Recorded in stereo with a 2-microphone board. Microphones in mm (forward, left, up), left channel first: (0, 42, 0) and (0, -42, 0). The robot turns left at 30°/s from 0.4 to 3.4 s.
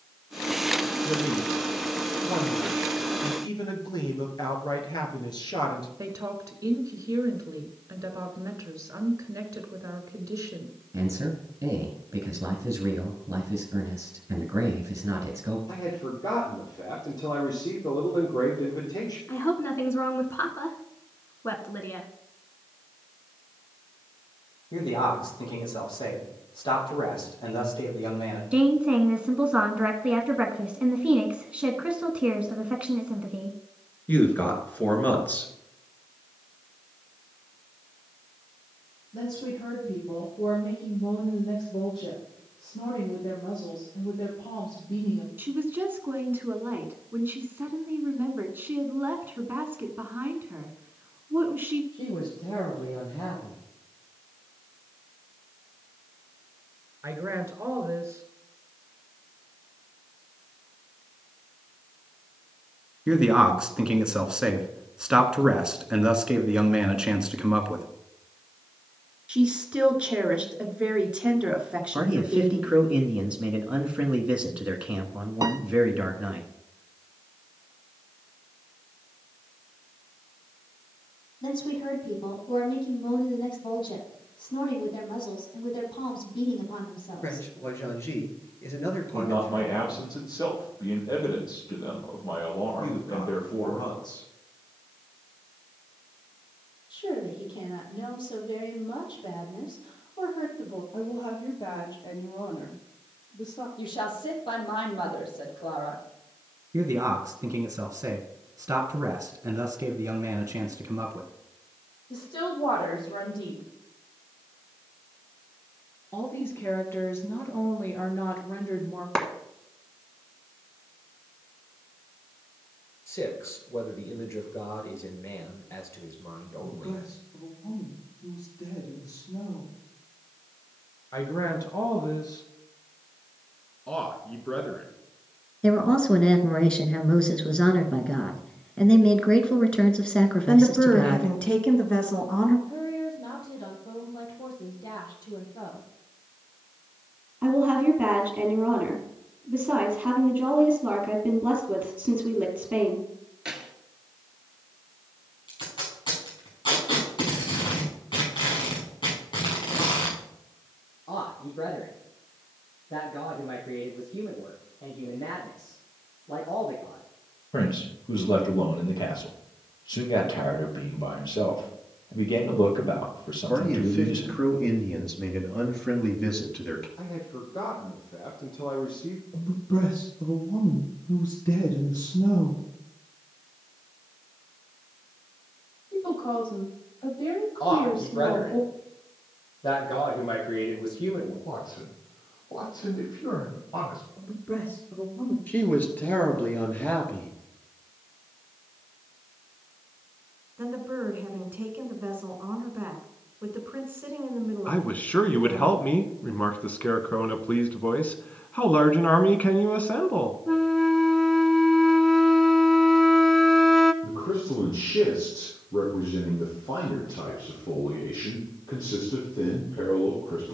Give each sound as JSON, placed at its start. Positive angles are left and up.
{"t": 1.1, "sound": "a man speaking", "azimuth_deg": 170, "distance_m": 2.0}
{"t": 6.0, "sound": "a woman speaking", "side_deg": -35, "distance_m": 1.4}
{"t": 10.9, "sound": "a man speaking", "side_deg": -35, "distance_m": 1.7}
{"t": 15.7, "sound": "a man speaking", "side_deg": 50, "distance_m": 3.0}
{"t": 19.3, "sound": "a woman speaking", "side_deg": 30, "distance_m": 1.3}
{"t": 24.7, "sound": "a man speaking", "side_deg": 75, "distance_m": 6.0}
{"t": 28.5, "sound": "a woman speaking", "side_deg": -15, "distance_m": 1.1}
{"t": 34.1, "sound": "a man speaking", "side_deg": 20, "distance_m": 2.5}
{"t": 39.1, "sound": "a woman speaking", "side_deg": 75, "distance_m": 5.0}
{"t": 45.4, "sound": "a woman speaking", "side_deg": -25, "distance_m": 1.3}
{"t": 51.9, "sound": "a man speaking", "side_deg": 60, "distance_m": 3.0}
{"t": 57.0, "sound": "a man speaking", "side_deg": -30, "distance_m": 1.4}
{"t": 63.1, "sound": "a man speaking", "side_deg": -10, "distance_m": 1.3}
{"t": 69.3, "sound": "a woman speaking", "side_deg": -15, "distance_m": 1.8}
{"t": 71.9, "sound": "a man speaking", "side_deg": -15, "distance_m": 1.2}
{"t": 75.4, "sound": "a piano", "side_deg": -45, "distance_m": 0.6}
{"t": 81.4, "sound": "a woman speaking", "side_deg": 70, "distance_m": 6.0}
{"t": 87.2, "sound": "a man speaking", "side_deg": 30, "distance_m": 2.5}
{"t": 89.1, "sound": "a man speaking", "side_deg": 50, "distance_m": 4.5}
{"t": 92.8, "sound": "a man speaking", "side_deg": 60, "distance_m": 7.0}
{"t": 96.9, "sound": "a woman speaking", "side_deg": 65, "distance_m": 4.5}
{"t": 100.9, "sound": "a woman speaking", "side_deg": 50, "distance_m": 3.0}
{"t": 103.8, "sound": "a woman speaking", "side_deg": 70, "distance_m": 4.0}
{"t": 106.7, "sound": "a man speaking", "side_deg": -35, "distance_m": 1.9}
{"t": 112.1, "sound": "a woman speaking", "side_deg": 75, "distance_m": 6.0}
{"t": 116.1, "sound": "a woman speaking", "side_deg": 30, "distance_m": 2.5}
{"t": 119.2, "sound": "a clap", "side_deg": 10, "distance_m": 1.3}
{"t": 123.1, "sound": "a man speaking", "side_deg": 35, "distance_m": 2.5}
{"t": 126.5, "sound": "a man speaking", "side_deg": 45, "distance_m": 4.5}
{"t": 131.1, "sound": "a man speaking", "side_deg": 45, "distance_m": 2.5}
{"t": 133.9, "sound": "a man speaking", "side_deg": 10, "distance_m": 1.5}
{"t": 135.6, "sound": "a woman speaking", "side_deg": 10, "distance_m": 1.5}
{"t": 140.5, "sound": "a woman speaking", "side_deg": 15, "distance_m": 2.0}
{"t": 142.7, "sound": "a woman speaking", "side_deg": 55, "distance_m": 3.0}
{"t": 147.4, "sound": "a woman speaking", "side_deg": -15, "distance_m": 3.5}
{"t": 153.4, "sound": "keys jangling", "side_deg": -10, "distance_m": 1.7}
{"t": 155.5, "sound": "tape being pulled", "side_deg": 70, "distance_m": 5.0}
{"t": 161.1, "sound": "a man speaking", "side_deg": 70, "distance_m": 6.0}
{"t": 167.5, "sound": "a man speaking", "side_deg": 60, "distance_m": 3.0}
{"t": 173.5, "sound": "a man speaking", "side_deg": 5, "distance_m": 2.5}
{"t": 177.0, "sound": "a man speaking", "side_deg": 70, "distance_m": 5.0}
{"t": 179.3, "sound": "a man speaking", "side_deg": 50, "distance_m": 2.5}
{"t": 185.9, "sound": "a woman speaking", "side_deg": 75, "distance_m": 6.5}
{"t": 187.6, "sound": "a man speaking", "side_deg": 75, "distance_m": 6.0}
{"t": 191.4, "sound": "a man speaking", "side_deg": 60, "distance_m": 4.0}
{"t": 194.2, "sound": "a man speaking", "side_deg": 25, "distance_m": 2.5}
{"t": 195.5, "sound": "a man speaking", "side_deg": 20, "distance_m": 2.5}
{"t": 200.6, "sound": "a woman speaking", "side_deg": -25, "distance_m": 1.8}
{"t": 204.7, "sound": "a man speaking", "side_deg": 20, "distance_m": 1.1}
{"t": 210.5, "sound": "a flute", "side_deg": 5, "distance_m": 0.7}
{"t": 214.0, "sound": "a man speaking", "side_deg": 60, "distance_m": 3.5}